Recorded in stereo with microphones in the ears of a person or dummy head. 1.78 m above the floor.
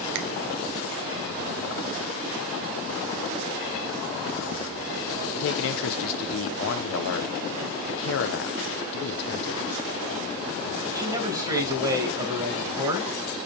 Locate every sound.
0.1 s a finger snap: 55° right (ahead or behind), 1.0 m
5.3 s a man speaking: 70° left (ahead or behind), 1.1 m
10.9 s a man speaking: 25° right (ahead or behind), 1.6 m